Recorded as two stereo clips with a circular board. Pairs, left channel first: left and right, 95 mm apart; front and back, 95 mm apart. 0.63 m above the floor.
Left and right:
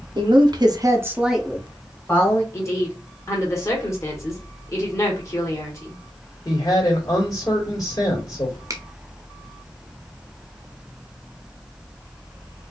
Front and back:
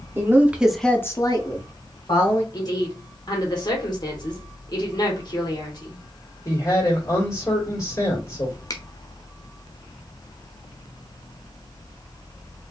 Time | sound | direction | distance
0.1 | a woman speaking | 120° right | 1.2 m
2.5 | a woman speaking | 35° left | 1.7 m
6.5 | a woman speaking | 50° left | 2 m
8.7 | a finger snap | 40° right | 0.7 m